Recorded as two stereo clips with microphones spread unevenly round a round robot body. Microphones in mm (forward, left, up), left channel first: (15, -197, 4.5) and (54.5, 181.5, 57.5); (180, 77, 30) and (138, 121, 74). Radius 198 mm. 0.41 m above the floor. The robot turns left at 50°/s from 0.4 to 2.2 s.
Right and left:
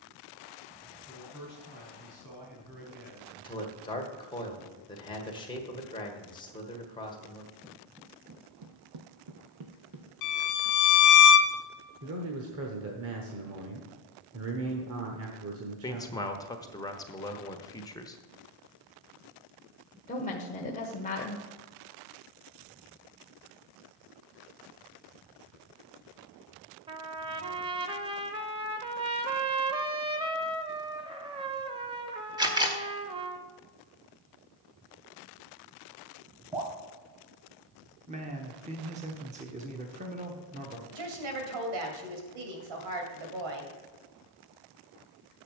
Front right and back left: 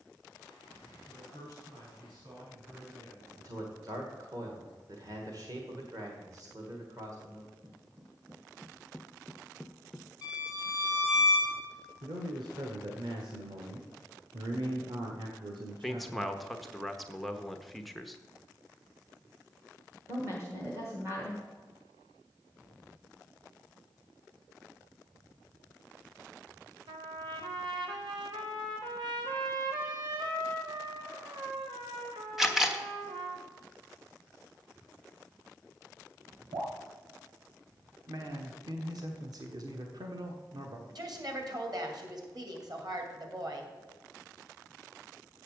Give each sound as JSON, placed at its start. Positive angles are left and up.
{"t": 1.1, "sound": "a man speaking", "azimuth_deg": -175, "distance_m": 5.0}
{"t": 3.4, "sound": "a man speaking", "azimuth_deg": -160, "distance_m": 1.5}
{"t": 7.6, "sound": "footsteps", "azimuth_deg": 175, "distance_m": 1.3}
{"t": 10.2, "sound": "a violin", "azimuth_deg": -140, "distance_m": 1.0}
{"t": 12.0, "sound": "a man speaking", "azimuth_deg": 135, "distance_m": 1.2}
{"t": 15.8, "sound": "a man speaking", "azimuth_deg": -35, "distance_m": 1.0}
{"t": 20.1, "sound": "a woman speaking", "azimuth_deg": -150, "distance_m": 1.1}
{"t": 26.9, "sound": "a trumpet", "azimuth_deg": 165, "distance_m": 0.7}
{"t": 32.4, "sound": "a camera shutter", "azimuth_deg": 0, "distance_m": 1.4}
{"t": 36.5, "sound": "dripping", "azimuth_deg": 165, "distance_m": 2.5}
{"t": 38.1, "sound": "a man speaking", "azimuth_deg": 145, "distance_m": 1.2}
{"t": 40.9, "sound": "a woman speaking", "azimuth_deg": 100, "distance_m": 3.0}